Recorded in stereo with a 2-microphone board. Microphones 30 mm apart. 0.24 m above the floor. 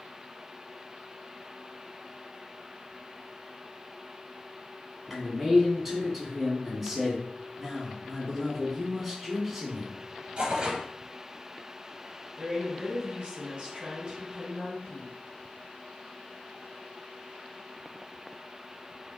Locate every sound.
5.1 s a man speaking: 5° right (ahead or behind), 1.8 m
10.4 s tearing paper: 35° right (ahead or behind), 0.7 m
12.4 s a woman speaking: 40° right (ahead or behind), 2.5 m